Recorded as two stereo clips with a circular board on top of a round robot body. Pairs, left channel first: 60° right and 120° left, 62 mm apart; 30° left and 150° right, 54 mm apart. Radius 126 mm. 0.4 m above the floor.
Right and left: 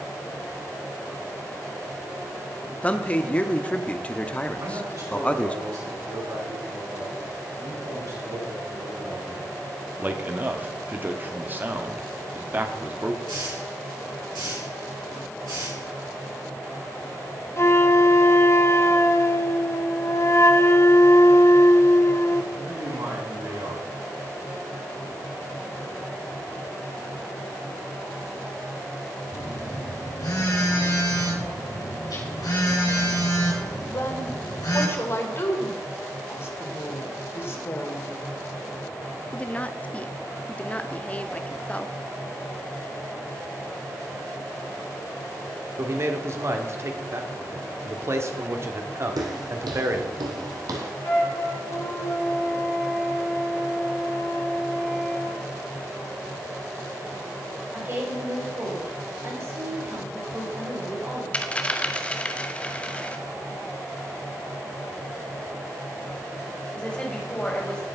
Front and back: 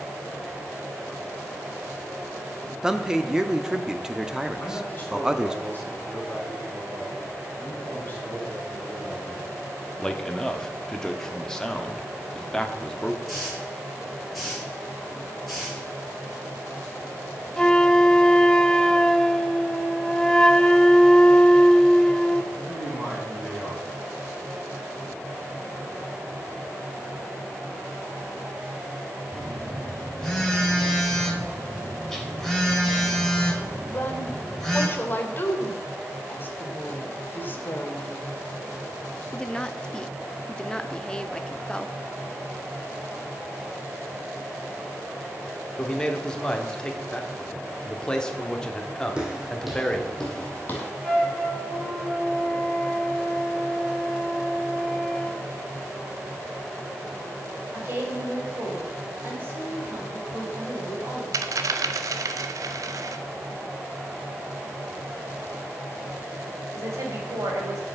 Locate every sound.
2.8 s a man speaking: 90° right, 1.1 m
4.6 s a man speaking: 90° left, 5.5 m
10.0 s a man speaking: 100° left, 1.4 m
13.3 s a hiss: 120° left, 5.5 m
17.6 s a flute: 45° right, 0.9 m
22.5 s a man speaking: 135° left, 5 m
29.3 s a phone buzzing: 55° right, 5.5 m
33.9 s a woman speaking: 15° right, 2 m
39.3 s a woman speaking: 25° right, 0.8 m
45.8 s a man speaking: 100° left, 1.6 m
49.2 s footsteps: 135° left, 1.6 m; by 50.9 s 85° left, 1.3 m
51.0 s a flute: 55° right, 6.5 m
57.7 s a woman speaking: 165° left, 3.5 m
61.3 s a dropped coin: 130° right, 0.7 m
66.7 s a woman speaking: 135° right, 3.5 m